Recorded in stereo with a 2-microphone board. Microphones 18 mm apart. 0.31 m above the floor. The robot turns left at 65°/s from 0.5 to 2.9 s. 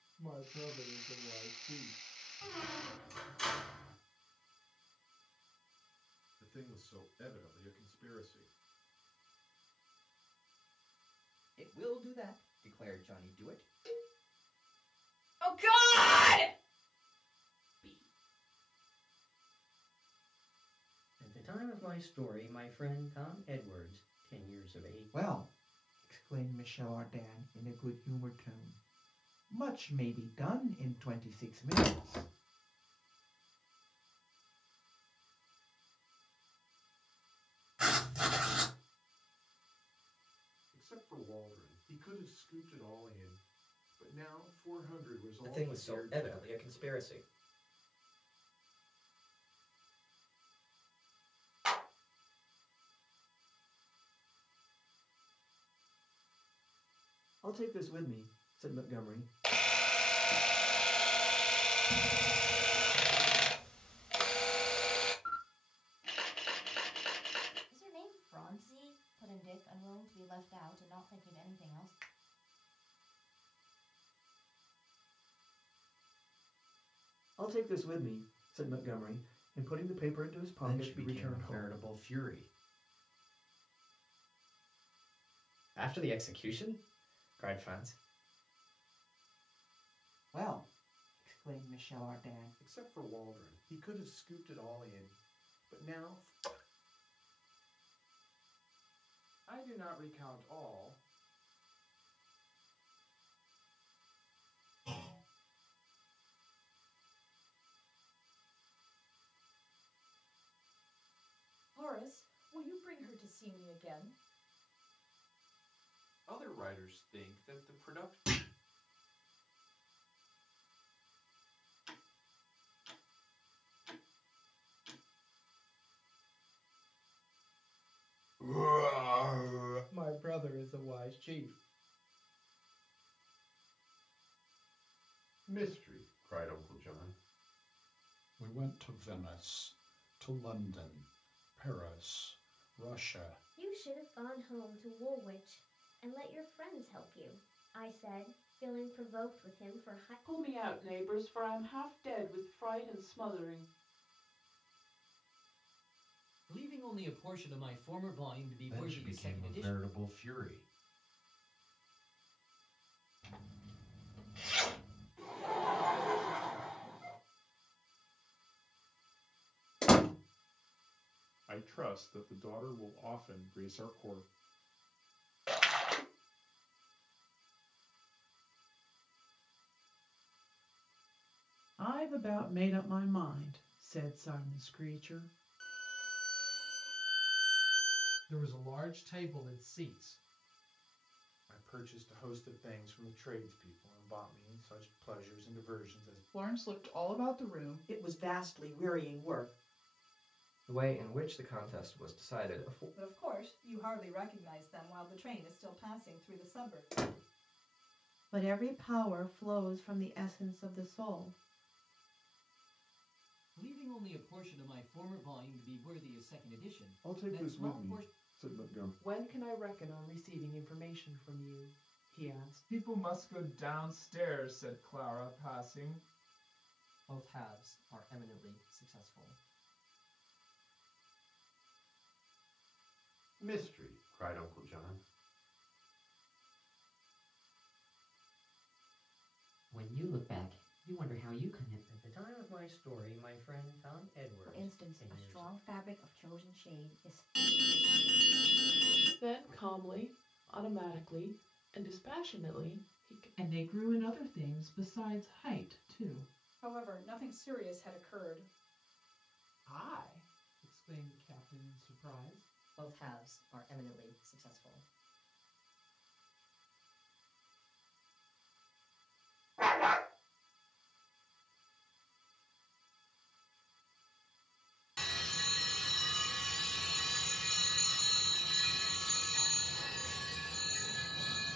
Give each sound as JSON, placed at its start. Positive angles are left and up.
{"t": 0.2, "sound": "a woman speaking", "azimuth_deg": 100, "distance_m": 2.0}
{"t": 2.4, "sound": "a squeak", "azimuth_deg": 55, "distance_m": 1.6}
{"t": 6.4, "sound": "a man speaking", "side_deg": 20, "distance_m": 2.0}
{"t": 11.6, "sound": "a man speaking", "side_deg": -15, "distance_m": 1.9}
{"t": 13.8, "sound": "a cowbell", "side_deg": 10, "distance_m": 2.0}
{"t": 15.4, "sound": "a shout", "side_deg": 15, "distance_m": 1.7}
{"t": 17.8, "sound": "whispering", "side_deg": 0, "distance_m": 2.0}
{"t": 21.2, "sound": "a man speaking", "side_deg": 25, "distance_m": 1.1}
{"t": 25.1, "sound": "a woman speaking", "side_deg": -15, "distance_m": 1.2}
{"t": 31.7, "sound": "tearing paper", "side_deg": 75, "distance_m": 0.8}
{"t": 37.8, "sound": "writing", "side_deg": -50, "distance_m": 1.8}
{"t": 40.7, "sound": "a man speaking", "side_deg": -40, "distance_m": 1.8}
{"t": 45.4, "sound": "a man speaking", "side_deg": 10, "distance_m": 1.3}
{"t": 51.6, "sound": "a clap", "side_deg": -40, "distance_m": 1.4}
{"t": 57.4, "sound": "a man speaking", "side_deg": 20, "distance_m": 0.9}
{"t": 59.4, "sound": "a camera shutter", "side_deg": 50, "distance_m": 0.6}
{"t": 65.2, "sound": "a camera shutter", "side_deg": 30, "distance_m": 1.3}
{"t": 67.7, "sound": "a woman speaking", "side_deg": 10, "distance_m": 2.0}
{"t": 72.0, "sound": "a finger snap", "side_deg": -20, "distance_m": 0.8}
{"t": 77.4, "sound": "a man speaking", "side_deg": -35, "distance_m": 1.1}
{"t": 80.6, "sound": "a man speaking", "side_deg": -10, "distance_m": 0.9}
{"t": 85.8, "sound": "a man speaking", "side_deg": -20, "distance_m": 1.0}
{"t": 90.3, "sound": "a woman speaking", "side_deg": -50, "distance_m": 1.4}
{"t": 92.6, "sound": "a man speaking", "side_deg": -20, "distance_m": 1.0}
{"t": 96.4, "sound": "a splash", "side_deg": -15, "distance_m": 0.5}
{"t": 99.5, "sound": "a man speaking", "side_deg": -45, "distance_m": 1.3}
{"t": 104.8, "sound": "a clunk", "side_deg": -20, "distance_m": 1.6}
{"t": 111.8, "sound": "a woman speaking", "side_deg": -40, "distance_m": 1.4}
{"t": 116.3, "sound": "a man speaking", "side_deg": 10, "distance_m": 1.5}
{"t": 118.3, "sound": "a clunk", "side_deg": -45, "distance_m": 1.5}
{"t": 121.9, "sound": "ticking", "side_deg": -35, "distance_m": 0.8}
{"t": 128.4, "sound": "laughter", "side_deg": 30, "distance_m": 1.0}
{"t": 129.9, "sound": "a woman speaking", "side_deg": -30, "distance_m": 1.2}
{"t": 135.5, "sound": "a man speaking", "side_deg": 0, "distance_m": 1.9}
{"t": 138.4, "sound": "a man speaking", "side_deg": -25, "distance_m": 0.9}
{"t": 143.6, "sound": "a woman speaking", "side_deg": -5, "distance_m": 1.3}
{"t": 150.2, "sound": "a woman speaking", "side_deg": 0, "distance_m": 1.8}
{"t": 156.5, "sound": "a man speaking", "side_deg": 5, "distance_m": 1.2}
{"t": 158.7, "sound": "a man speaking", "side_deg": -5, "distance_m": 2.0}
{"t": 163.2, "sound": "a zipper", "side_deg": -40, "distance_m": 1.8}
{"t": 165.2, "sound": "laughter", "side_deg": -45, "distance_m": 2.0}
{"t": 169.8, "sound": "a door slam", "side_deg": 40, "distance_m": 0.9}
{"t": 171.5, "sound": "a man speaking", "side_deg": -30, "distance_m": 1.3}
{"t": 175.5, "sound": "a splash", "side_deg": -25, "distance_m": 0.5}
{"t": 181.8, "sound": "a woman speaking", "side_deg": -20, "distance_m": 1.1}
{"t": 185.6, "sound": "a violin", "side_deg": 25, "distance_m": 0.5}
{"t": 188.3, "sound": "a man speaking", "side_deg": 40, "distance_m": 1.6}
{"t": 191.5, "sound": "a man speaking", "side_deg": 20, "distance_m": 1.1}
{"t": 196.3, "sound": "a woman speaking", "side_deg": 25, "distance_m": 0.9}
{"t": 197.9, "sound": "a man speaking", "side_deg": 30, "distance_m": 1.6}
{"t": 200.7, "sound": "a man speaking", "side_deg": -30, "distance_m": 1.0}
{"t": 203.0, "sound": "a woman speaking", "side_deg": -30, "distance_m": 1.7}
{"t": 206.9, "sound": "a door slam", "side_deg": 20, "distance_m": 0.7}
{"t": 208.3, "sound": "a woman speaking", "side_deg": -15, "distance_m": 1.1}
{"t": 213.6, "sound": "a man speaking", "side_deg": -40, "distance_m": 2.5}
{"t": 217.0, "sound": "a man speaking", "side_deg": 0, "distance_m": 1.1}
{"t": 219.0, "sound": "a woman speaking", "side_deg": 20, "distance_m": 1.0}
{"t": 222.7, "sound": "a woman speaking", "side_deg": -45, "distance_m": 2.5}
{"t": 227.1, "sound": "a man speaking", "side_deg": -50, "distance_m": 2.0}
{"t": 233.4, "sound": "a man speaking", "side_deg": -30, "distance_m": 1.6}
{"t": 239.7, "sound": "a man speaking", "side_deg": -15, "distance_m": 1.6}
{"t": 241.9, "sound": "a man speaking", "side_deg": -10, "distance_m": 1.9}
{"t": 244.4, "sound": "a woman speaking", "side_deg": -20, "distance_m": 1.5}
{"t": 247.3, "sound": "an alarm", "side_deg": -20, "distance_m": 1.7}
{"t": 249.2, "sound": "a woman speaking", "side_deg": 20, "distance_m": 1.0}
{"t": 253.4, "sound": "a woman speaking", "side_deg": -45, "distance_m": 2.5}
{"t": 256.6, "sound": "a woman speaking", "side_deg": -40, "distance_m": 1.4}
{"t": 259.7, "sound": "a woman speaking", "side_deg": 30, "distance_m": 1.7}
{"t": 262.8, "sound": "a man speaking", "side_deg": 20, "distance_m": 1.0}
{"t": 269.6, "sound": "a dog barking", "side_deg": -50, "distance_m": 1.2}
{"t": 275.0, "sound": "a bell", "side_deg": 25, "distance_m": 0.6}